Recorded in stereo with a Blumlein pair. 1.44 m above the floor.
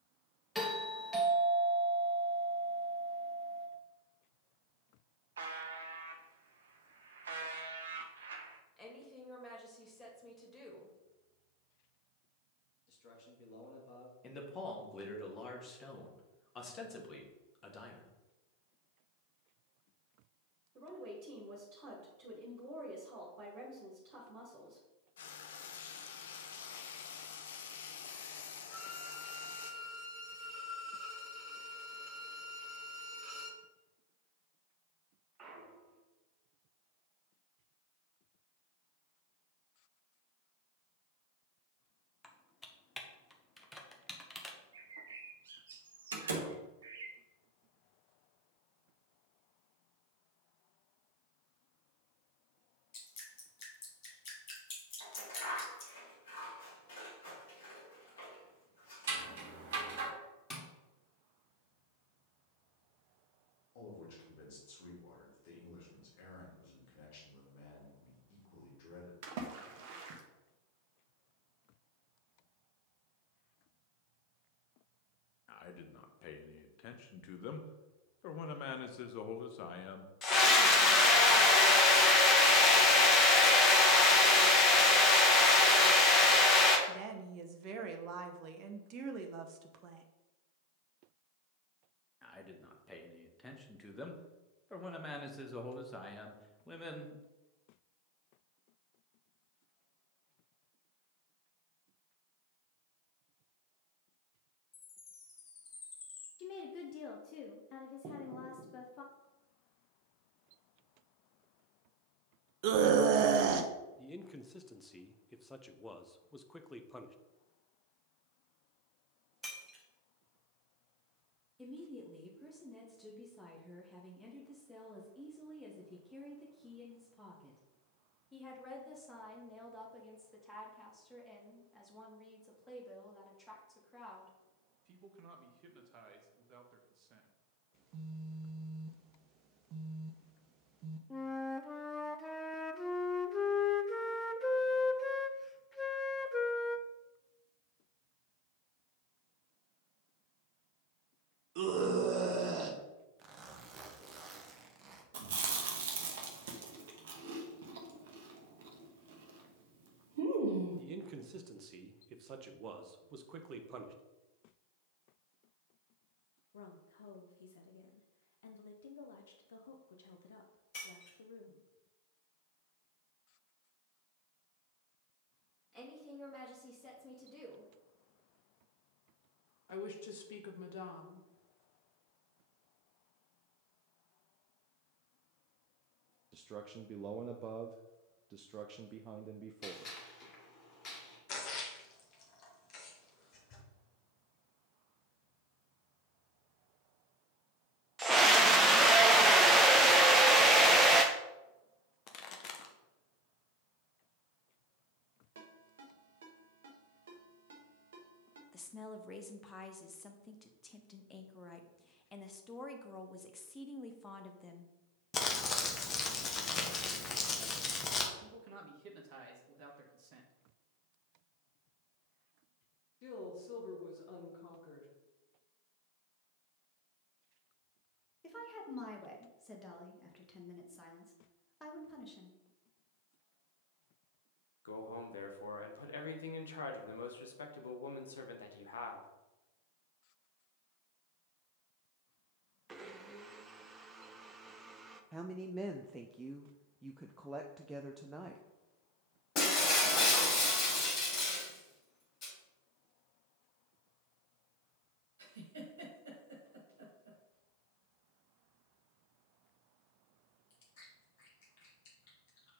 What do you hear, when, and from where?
0.6 s a doorbell: 5° left, 1.8 m
5.4 s a buzzer: 65° right, 0.8 m
8.8 s a woman speaking: 15° left, 2.5 m
12.9 s a man speaking: 45° left, 2.5 m
14.2 s a man speaking: 25° left, 1.7 m
20.8 s a woman speaking: 40° right, 1.9 m
25.2 s frying: 60° left, 0.6 m
28.7 s a violin: 15° right, 1.8 m
35.4 s a clunk: 25° right, 1.3 m
42.2 s typing on a keyboard: 5° left, 1.1 m
44.7 s a bird: 65° right, 0.7 m
46.1 s a door slam: 70° right, 1.1 m
52.9 s dripping: 45° left, 3 m
55.0 s scissors: 70° left, 3 m
59.1 s scissors: 55° right, 1.4 m
60.5 s tapping: 15° left, 2 m
63.8 s a man speaking: 50° left, 3 m
69.2 s a splash: 50° right, 1.0 m
75.5 s a man speaking: 45° left, 0.9 m
80.2 s a scream: 30° left, 1.8 m
86.9 s a woman speaking: 40° right, 0.8 m
92.2 s a man speaking: 5° left, 1.2 m
104.7 s a chime: 35° left, 2.0 m
106.4 s a woman speaking: 40° left, 0.8 m
108.0 s knocking: 30° right, 1.3 m
112.6 s a scream: 50° right, 0.9 m
114.0 s a man speaking: 5° left, 0.7 m
119.4 s breaking glass: 5° right, 1.6 m
121.6 s a woman speaking: 5° left, 1.3 m
128.3 s a woman speaking: 10° left, 2 m
134.8 s a man speaking: 35° right, 1.2 m
137.7 s a phone buzzing: 35° right, 0.9 m
141.1 s a flute: 5° left, 0.5 m
151.6 s a scream: 45° right, 1.6 m
153.2 s a zipper: 30° right, 1.0 m
155.1 s chewing: 55° right, 1.0 m
160.8 s a man speaking: 35° right, 0.9 m
166.5 s a woman speaking: 65° left, 0.6 m
170.7 s breaking glass: 50° left, 2.5 m
175.7 s a woman speaking: 10° left, 2.0 m
179.7 s a woman speaking: 60° left, 1.0 m
186.3 s a man speaking: 30° right, 0.5 m
189.6 s a gunshot: 30° left, 2.5 m
191.3 s a splash: 40° left, 1.5 m
198.0 s a scream: 10° right, 0.5 m
202.1 s a pop: 35° left, 1.0 m
205.3 s a ringtone: 65° right, 1.0 m
208.5 s a woman speaking: 15° left, 1.0 m
215.1 s crumpling: 25° left, 1.1 m
218.2 s a man speaking: 45° right, 1.3 m
223.0 s a woman speaking: 45° left, 1.4 m
228.2 s a woman speaking: 10° left, 1.8 m
234.7 s a man speaking: 70° left, 0.7 m
242.7 s a blender: 15° right, 0.7 m
245.1 s a woman speaking: 10° right, 0.5 m
249.3 s breaking glass: 35° left, 2.5 m
255.2 s a giggle: 65° right, 1.5 m
260.5 s chewing: 55° left, 2 m